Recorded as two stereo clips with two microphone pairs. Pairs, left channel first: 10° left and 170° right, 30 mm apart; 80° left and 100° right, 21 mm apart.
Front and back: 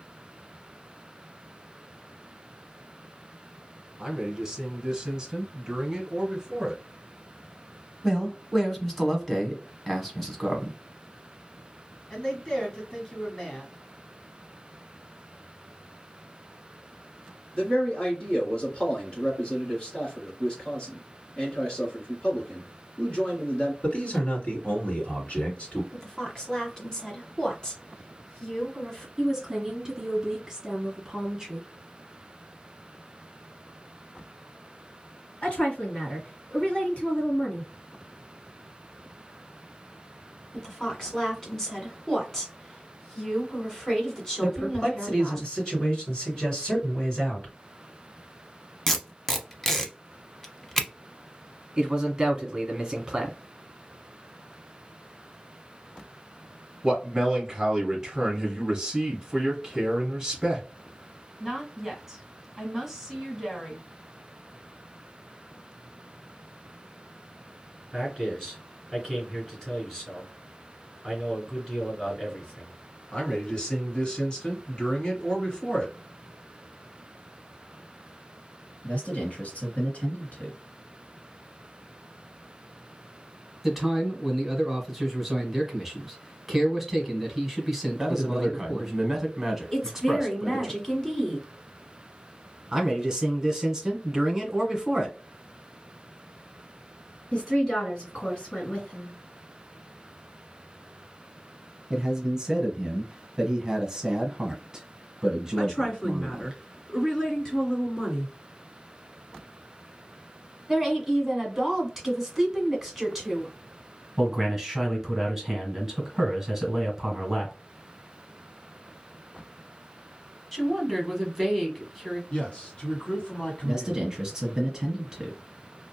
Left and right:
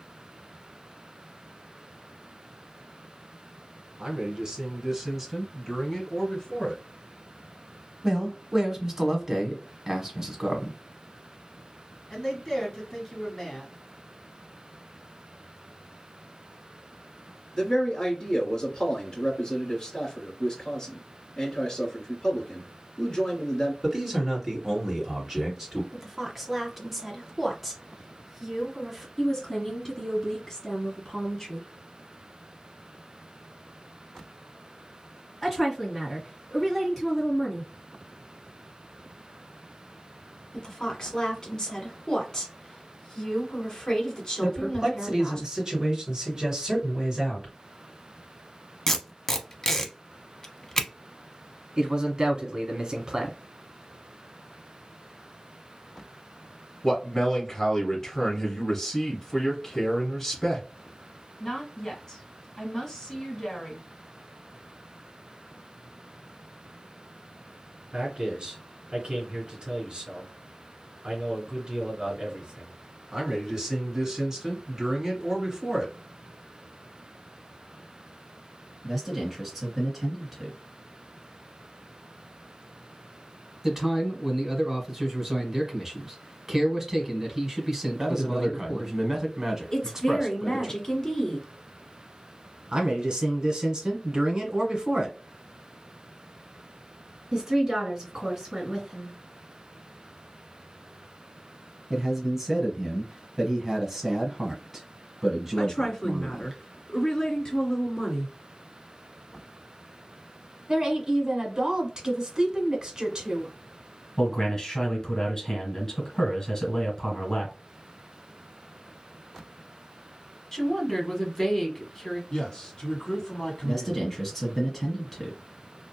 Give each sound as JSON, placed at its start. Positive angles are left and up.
{"t": 4.0, "sound": "a man speaking", "azimuth_deg": -100, "distance_m": 1.5}
{"t": 8.0, "sound": "a man speaking", "azimuth_deg": -75, "distance_m": 1.0}
{"t": 12.1, "sound": "a man speaking", "azimuth_deg": 55, "distance_m": 1.3}
{"t": 17.5, "sound": "a man speaking", "azimuth_deg": 45, "distance_m": 1.6}
{"t": 23.8, "sound": "a man speaking", "azimuth_deg": -25, "distance_m": 1.6}
{"t": 25.9, "sound": "a woman speaking", "azimuth_deg": -15, "distance_m": 1.1}
{"t": 29.2, "sound": "a woman speaking", "azimuth_deg": 145, "distance_m": 1.5}
{"t": 35.4, "sound": "a woman speaking", "azimuth_deg": -5, "distance_m": 1.9}
{"t": 40.5, "sound": "a woman speaking", "azimuth_deg": 75, "distance_m": 1.4}
{"t": 44.4, "sound": "a man speaking", "azimuth_deg": -45, "distance_m": 2.0}
{"t": 48.9, "sound": "tape being pulled", "azimuth_deg": 75, "distance_m": 0.6}
{"t": 51.8, "sound": "a man speaking", "azimuth_deg": -115, "distance_m": 1.3}
{"t": 56.8, "sound": "a man speaking", "azimuth_deg": 125, "distance_m": 1.2}
{"t": 61.4, "sound": "a woman speaking", "azimuth_deg": 100, "distance_m": 1.8}
{"t": 67.9, "sound": "a man speaking", "azimuth_deg": -65, "distance_m": 1.7}
{"t": 73.1, "sound": "a man speaking", "azimuth_deg": -45, "distance_m": 1.9}
{"t": 78.8, "sound": "a man speaking", "azimuth_deg": -10, "distance_m": 1.6}
{"t": 83.6, "sound": "a man speaking", "azimuth_deg": -105, "distance_m": 1.2}
{"t": 88.0, "sound": "a man speaking", "azimuth_deg": -105, "distance_m": 1.0}
{"t": 89.7, "sound": "a woman speaking", "azimuth_deg": 75, "distance_m": 1.1}
{"t": 92.7, "sound": "a man speaking", "azimuth_deg": -110, "distance_m": 1.5}
{"t": 97.3, "sound": "a woman speaking", "azimuth_deg": -35, "distance_m": 2.0}
{"t": 101.9, "sound": "a man speaking", "azimuth_deg": -155, "distance_m": 1.1}
{"t": 105.6, "sound": "a woman speaking", "azimuth_deg": 60, "distance_m": 2.0}
{"t": 110.7, "sound": "a woman speaking", "azimuth_deg": -90, "distance_m": 1.3}
{"t": 114.2, "sound": "a man speaking", "azimuth_deg": 110, "distance_m": 1.6}
{"t": 120.5, "sound": "a woman speaking", "azimuth_deg": 90, "distance_m": 1.0}
{"t": 122.3, "sound": "a man speaking", "azimuth_deg": 40, "distance_m": 2.0}
{"t": 123.6, "sound": "a man speaking", "azimuth_deg": 165, "distance_m": 1.3}